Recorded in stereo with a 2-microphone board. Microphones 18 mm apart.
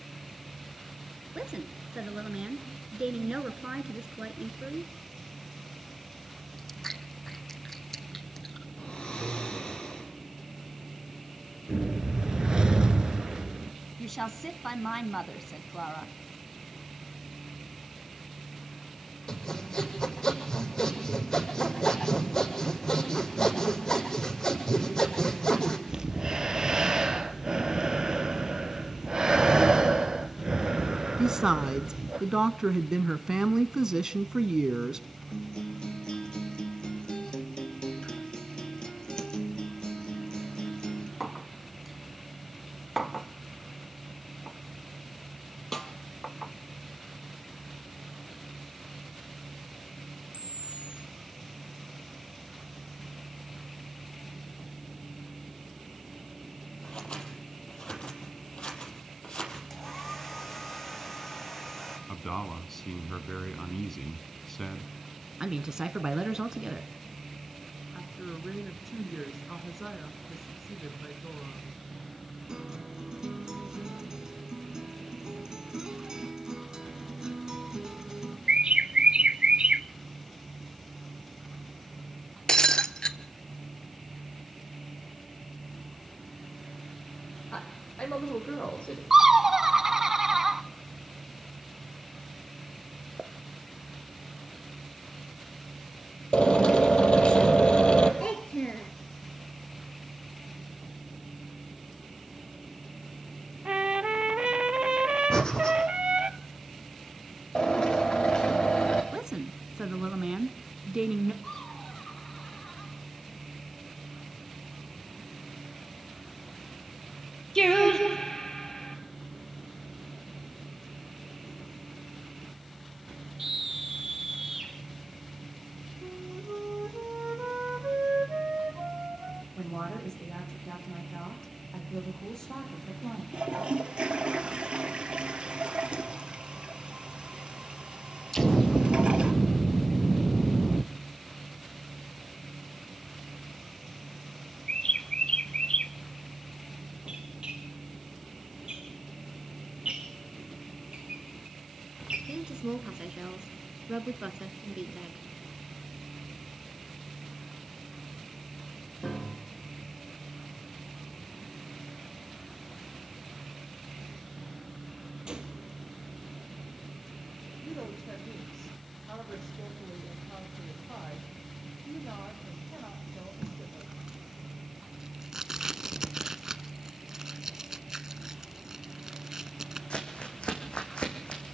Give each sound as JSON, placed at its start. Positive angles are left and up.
{"t": 1.4, "sound": "a woman speaking", "side_deg": -50, "distance_m": 2.5}
{"t": 6.6, "sound": "chewing", "side_deg": 20, "distance_m": 1.8}
{"t": 8.8, "sound": "snoring", "side_deg": 65, "distance_m": 7.0}
{"t": 11.7, "sound": "a whoosh", "side_deg": -45, "distance_m": 2.5}
{"t": 14.0, "sound": "a woman speaking", "side_deg": 15, "distance_m": 1.4}
{"t": 19.3, "sound": "sawing", "side_deg": 40, "distance_m": 7.5}
{"t": 25.9, "sound": "breathing", "side_deg": -35, "distance_m": 2.5}
{"t": 31.2, "sound": "a woman speaking", "side_deg": -30, "distance_m": 1.2}
{"t": 35.3, "sound": "a guitar", "side_deg": 55, "distance_m": 4.0}
{"t": 41.2, "sound": "a clink", "side_deg": 0, "distance_m": 0.8}
{"t": 45.7, "sound": "a snare drum", "side_deg": 20, "distance_m": 3.0}
{"t": 50.3, "sound": "a camera shutter", "side_deg": -80, "distance_m": 2.0}
{"t": 56.8, "sound": "scissors", "side_deg": 65, "distance_m": 5.5}
{"t": 59.7, "sound": "a hair dryer", "side_deg": 20, "distance_m": 5.0}
{"t": 62.1, "sound": "a man speaking", "side_deg": 20, "distance_m": 1.6}
{"t": 65.4, "sound": "a man speaking", "side_deg": -30, "distance_m": 1.4}
{"t": 67.9, "sound": "a woman speaking", "side_deg": 0, "distance_m": 2.0}
{"t": 72.5, "sound": "a guitar", "side_deg": -35, "distance_m": 2.0}
{"t": 78.5, "sound": "a bird", "side_deg": -65, "distance_m": 0.6}
{"t": 82.5, "sound": "breaking glass", "side_deg": 45, "distance_m": 1.0}
{"t": 87.5, "sound": "a man speaking", "side_deg": 75, "distance_m": 9.0}
{"t": 89.1, "sound": "laughter", "side_deg": -20, "distance_m": 1.0}
{"t": 93.2, "sound": "a pop", "side_deg": -50, "distance_m": 0.5}
{"t": 96.3, "sound": "a drill", "side_deg": 65, "distance_m": 4.0}
{"t": 98.2, "sound": "a child speaking", "side_deg": 65, "distance_m": 1.9}
{"t": 103.7, "sound": "a trumpet", "side_deg": -60, "distance_m": 0.5}
{"t": 105.3, "sound": "breathing", "side_deg": 40, "distance_m": 6.0}
{"t": 107.5, "sound": "a drill", "side_deg": 65, "distance_m": 7.0}
{"t": 109.1, "sound": "a woman speaking", "side_deg": -35, "distance_m": 1.4}
{"t": 111.4, "sound": "laughter", "side_deg": 45, "distance_m": 2.5}
{"t": 117.5, "sound": "singing", "side_deg": 30, "distance_m": 2.0}
{"t": 123.4, "sound": "a scream", "side_deg": -15, "distance_m": 6.0}
{"t": 126.0, "sound": "a flute", "side_deg": -80, "distance_m": 3.5}
{"t": 129.6, "sound": "a woman speaking", "side_deg": 35, "distance_m": 8.5}
{"t": 133.3, "sound": "a toilet flushing", "side_deg": -70, "distance_m": 1.8}
{"t": 138.3, "sound": "an explosion", "side_deg": 25, "distance_m": 2.0}
{"t": 144.7, "sound": "a bird", "side_deg": 70, "distance_m": 0.8}
{"t": 147.1, "sound": "a squeak", "side_deg": -50, "distance_m": 5.5}
{"t": 152.3, "sound": "a woman speaking", "side_deg": -50, "distance_m": 2.5}
{"t": 159.0, "sound": "a piano", "side_deg": 20, "distance_m": 1.8}
{"t": 165.3, "sound": "a gunshot", "side_deg": -45, "distance_m": 3.0}
{"t": 167.6, "sound": "a woman speaking", "side_deg": 15, "distance_m": 7.0}
{"t": 173.4, "sound": "tape being pulled", "side_deg": -25, "distance_m": 1.4}
{"t": 179.9, "sound": "crumpling", "side_deg": 80, "distance_m": 5.0}